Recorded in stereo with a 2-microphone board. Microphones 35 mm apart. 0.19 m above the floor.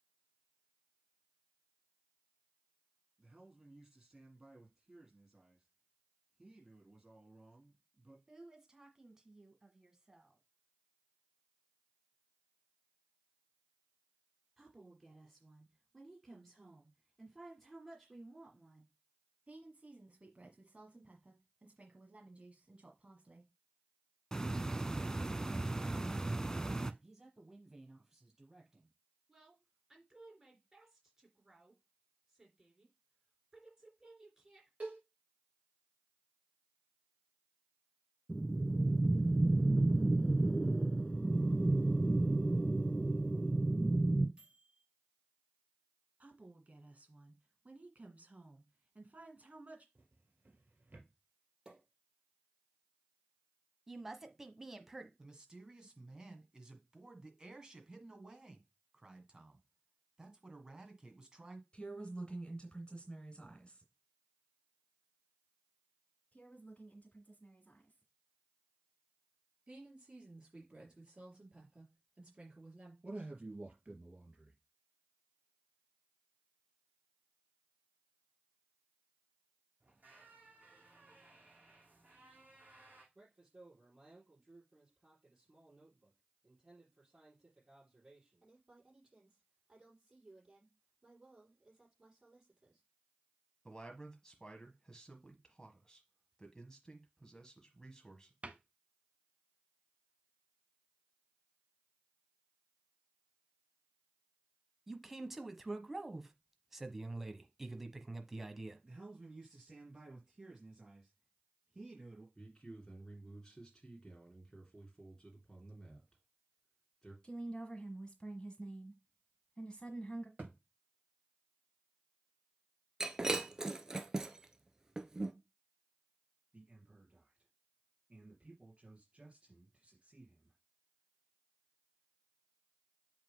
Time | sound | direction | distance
3.2 | a man speaking | 20° right (ahead or behind) | 5 m
8.3 | a woman speaking | 15° right (ahead or behind) | 1.6 m
14.6 | a woman speaking | 10° right (ahead or behind) | 3 m
19.5 | a woman speaking | 35° right (ahead or behind) | 1.3 m
24.3 | a hiss | 20° left (ahead or behind) | 0.5 m
27.0 | a man speaking | 20° right (ahead or behind) | 4.5 m
29.3 | a woman speaking | 15° right (ahead or behind) | 3.5 m
34.8 | a cowbell | 45° right (ahead or behind) | 4.5 m
38.3 | breathing | 45° left (ahead or behind) | 0.9 m
44.4 | a microwave | 30° right (ahead or behind) | 3 m
46.2 | a woman speaking | 45° right (ahead or behind) | 1.9 m
50.0 | a drawer | 60° right (ahead or behind) | 3 m
51.6 | a pop | 25° right (ahead or behind) | 4.5 m
53.9 | a woman speaking | 10° right (ahead or behind) | 1.1 m
55.2 | a man speaking | 20° right (ahead or behind) | 1.7 m
61.7 | a woman speaking | 25° left (ahead or behind) | 2.0 m
66.3 | a woman speaking | 40° left (ahead or behind) | 1.9 m
69.7 | a woman speaking | 30° right (ahead or behind) | 4.5 m
73.0 | a man speaking | 40° right (ahead or behind) | 3.5 m
79.8 | a squeak | 60° right (ahead or behind) | 3 m
83.2 | a man speaking | 30° right (ahead or behind) | 4.5 m
88.4 | a woman speaking | 30° right (ahead or behind) | 5 m
93.7 | a man speaking | 15° left (ahead or behind) | 1.1 m
98.4 | a cupboard door | 40° right (ahead or behind) | 0.8 m
104.9 | a man speaking | 5° right (ahead or behind) | 1.0 m
108.8 | a man speaking | 30° right (ahead or behind) | 3.5 m
112.3 | a man speaking | 15° left (ahead or behind) | 2.5 m
117.2 | a woman speaking | 25° left (ahead or behind) | 1.3 m
120.4 | a thud | 50° right (ahead or behind) | 4.5 m
123.0 | breaking glass | 15° right (ahead or behind) | 0.8 m
126.5 | a man speaking | 40° right (ahead or behind) | 3 m